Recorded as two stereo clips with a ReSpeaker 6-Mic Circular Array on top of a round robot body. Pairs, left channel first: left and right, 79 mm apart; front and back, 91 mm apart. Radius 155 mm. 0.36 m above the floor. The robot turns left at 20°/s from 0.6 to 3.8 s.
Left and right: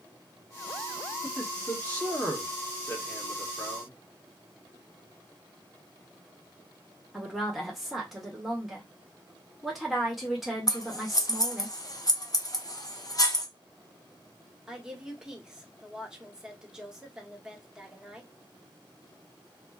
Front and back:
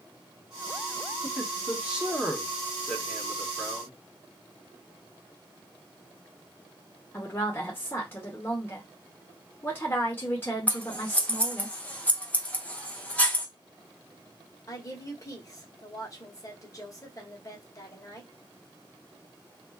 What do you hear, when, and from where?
1.2 s a man speaking: 145° left, 1.5 m; by 4.0 s 95° left, 1.5 m
7.1 s a woman speaking: 5° right, 1.2 m
10.7 s scissors: 70° left, 0.9 m
14.7 s a woman speaking: 15° right, 1.2 m